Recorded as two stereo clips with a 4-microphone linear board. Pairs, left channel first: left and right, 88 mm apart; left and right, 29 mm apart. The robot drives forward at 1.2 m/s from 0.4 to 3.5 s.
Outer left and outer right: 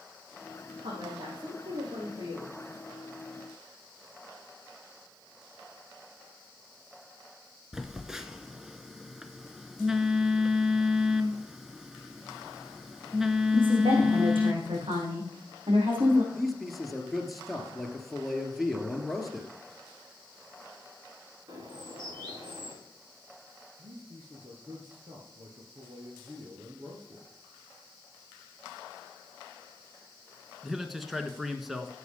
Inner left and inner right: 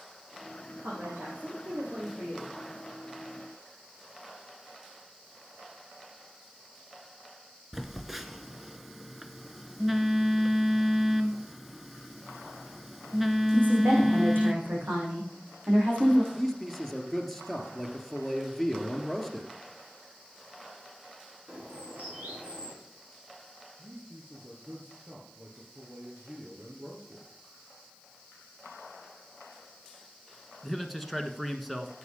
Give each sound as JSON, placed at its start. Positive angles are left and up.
{"t": 0.8, "sound": "a woman speaking", "side_deg": -60, "distance_m": 5.5}
{"t": 7.7, "sound": "a phone buzzing", "side_deg": -5, "distance_m": 0.8}
{"t": 13.5, "sound": "a woman speaking", "side_deg": -75, "distance_m": 6.5}
{"t": 16.3, "sound": "a man speaking", "side_deg": 0, "distance_m": 2.0}
{"t": 21.5, "sound": "a bird", "side_deg": -55, "distance_m": 7.0}
{"t": 23.8, "sound": "a man speaking", "side_deg": -55, "distance_m": 3.0}
{"t": 30.6, "sound": "a man speaking", "side_deg": 0, "distance_m": 1.2}